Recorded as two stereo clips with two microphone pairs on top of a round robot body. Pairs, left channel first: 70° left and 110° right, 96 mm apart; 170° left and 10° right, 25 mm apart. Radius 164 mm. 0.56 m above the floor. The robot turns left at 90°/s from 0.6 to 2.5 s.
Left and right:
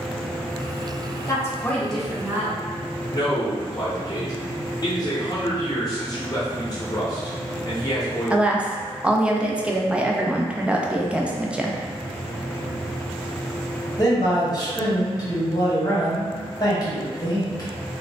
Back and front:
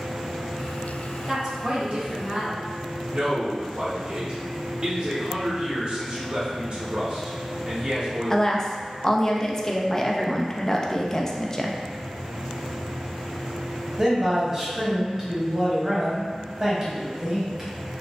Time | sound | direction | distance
1.3 | a woman speaking | 45° left | 1.1 m
3.1 | a man speaking | 45° left | 1.1 m
8.3 | a woman speaking | straight behind | 0.6 m
14.0 | a man speaking | 60° left | 1.5 m